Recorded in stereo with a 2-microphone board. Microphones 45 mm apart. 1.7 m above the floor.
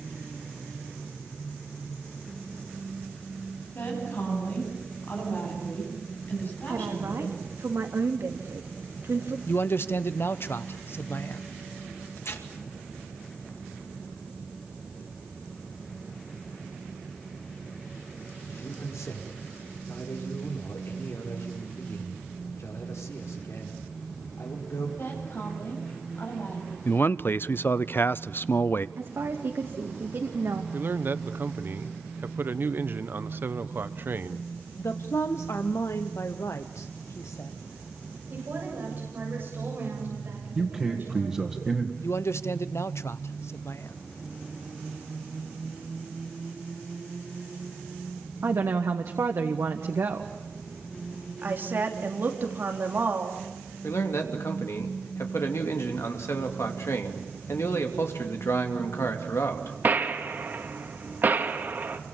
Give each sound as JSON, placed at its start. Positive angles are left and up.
{"t": 3.8, "sound": "a woman speaking", "side_deg": 50, "distance_m": 9.5}
{"t": 6.7, "sound": "a woman speaking", "side_deg": -65, "distance_m": 2.5}
{"t": 9.5, "sound": "a man speaking", "side_deg": 55, "distance_m": 0.9}
{"t": 12.2, "sound": "tearing paper", "side_deg": 65, "distance_m": 2.0}
{"t": 18.5, "sound": "a man speaking", "side_deg": 85, "distance_m": 5.0}
{"t": 25.0, "sound": "a woman speaking", "side_deg": 55, "distance_m": 8.0}
{"t": 26.9, "sound": "a man speaking", "side_deg": 50, "distance_m": 0.6}
{"t": 29.0, "sound": "a woman speaking", "side_deg": -75, "distance_m": 2.0}
{"t": 30.7, "sound": "a man speaking", "side_deg": -50, "distance_m": 1.0}
{"t": 34.8, "sound": "a woman speaking", "side_deg": 85, "distance_m": 1.0}
{"t": 38.3, "sound": "a woman speaking", "side_deg": -45, "distance_m": 7.5}
{"t": 40.5, "sound": "a man speaking", "side_deg": -5, "distance_m": 1.9}
{"t": 42.0, "sound": "a man speaking", "side_deg": 75, "distance_m": 0.8}
{"t": 48.4, "sound": "a woman speaking", "side_deg": -70, "distance_m": 1.3}
{"t": 51.4, "sound": "a woman speaking", "side_deg": -45, "distance_m": 3.0}
{"t": 53.8, "sound": "a man speaking", "side_deg": 75, "distance_m": 3.0}
{"t": 59.8, "sound": "a gunshot", "side_deg": -45, "distance_m": 1.8}